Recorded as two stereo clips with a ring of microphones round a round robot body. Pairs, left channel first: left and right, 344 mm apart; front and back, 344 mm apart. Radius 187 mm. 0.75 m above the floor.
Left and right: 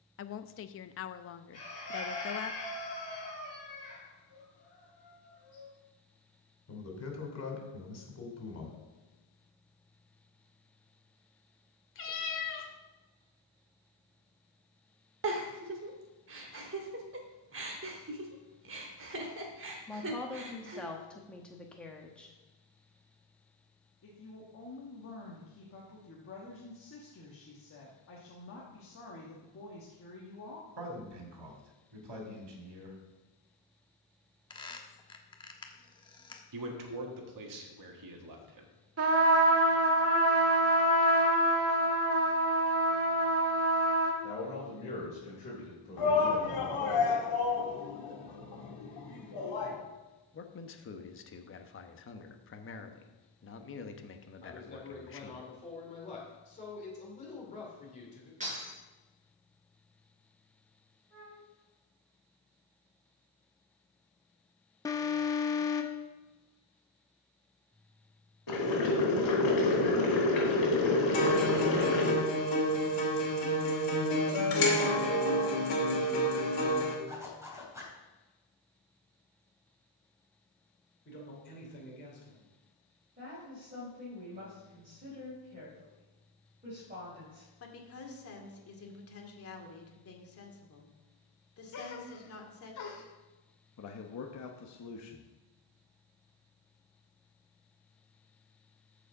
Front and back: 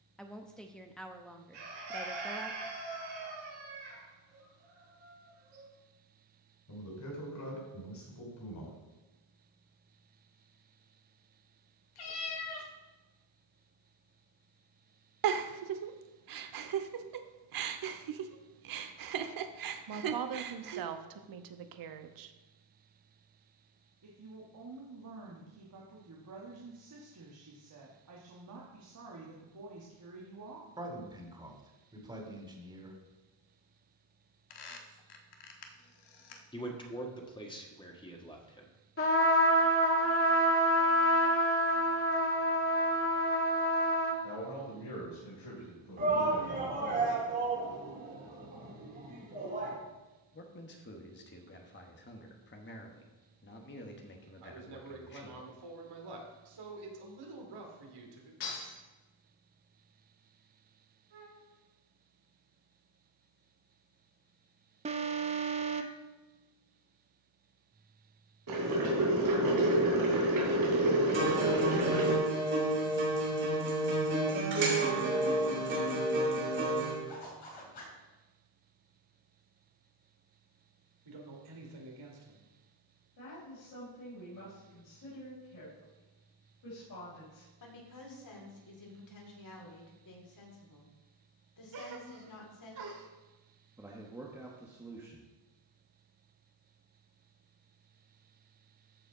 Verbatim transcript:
I won't stay here an hour longer, but I will go out. Vamos até aquela praia, não se for pelo mal. My father himself took me to the carriage. If you will only learn to keep up with your brothers and sisters, she said, I shall not be sorry that the boys carried you off. Pardon, Pencroft, replied the engineer. He went toward the place where he had left him. Now how the mirrors contributed for the Workman's food is to gratify his hunger, primarily, not merely to make him a better worker machine. I was never a Glenarm before in my life, so it's a little rough for you to be... We don't know anything against him. That is something we must consider carefully. Respondents. But because sense is in potentiality to things sensible, the sense is not sense. But I have worked out the solution.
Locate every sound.
0.2 s a woman speaking: 85° left, 0.5 m
1.5 s a bird: 145° left, 6 m
6.7 s a man speaking: 45° left, 3 m
11.9 s a cat meowing: 35° left, 1.6 m
15.2 s a giggle: 150° right, 0.9 m
19.9 s a woman speaking: 175° left, 0.8 m
24.0 s a woman speaking: 140° left, 1.2 m
30.8 s a man speaking: 100° right, 2 m
34.5 s a squeak: 15° left, 1.3 m
36.5 s a man speaking: 75° right, 1.6 m
39.0 s a trumpet: 45° right, 1.9 m
44.2 s a man speaking: 20° left, 3 m
46.0 s a shout: 115° left, 2.5 m
50.3 s a man speaking: 50° left, 1.1 m
54.4 s a man speaking: 160° left, 2.5 m
58.4 s breaking glass: 20° right, 5.5 m
61.1 s a flute: 170° right, 5.5 m
64.8 s an alarm: 150° left, 0.5 m
68.5 s boiling: 130° left, 3 m
71.1 s a guitar: 120° left, 2.5 m
77.1 s a zipper: 10° right, 3.5 m
81.0 s a man speaking: 155° left, 3 m
83.2 s a woman speaking: 25° right, 4.5 m
87.6 s a woman speaking: 40° left, 2 m
91.7 s a gasp: 135° left, 1.5 m
93.8 s a man speaking: 100° left, 0.9 m